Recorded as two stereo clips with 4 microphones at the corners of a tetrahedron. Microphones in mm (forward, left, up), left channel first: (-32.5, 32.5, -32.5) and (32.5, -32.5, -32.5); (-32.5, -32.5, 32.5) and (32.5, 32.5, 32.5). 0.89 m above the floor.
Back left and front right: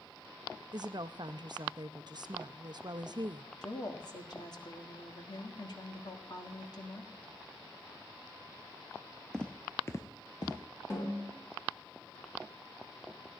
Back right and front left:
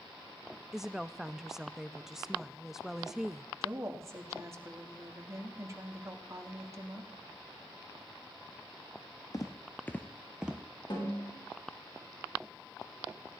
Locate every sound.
0.7 s a woman speaking: 40° right, 0.5 m
3.6 s a woman speaking: 100° left, 1.7 m
9.3 s footsteps: 145° right, 1.2 m; by 10.6 s 115° left, 1.3 m
10.9 s a snare drum: 170° right, 5.5 m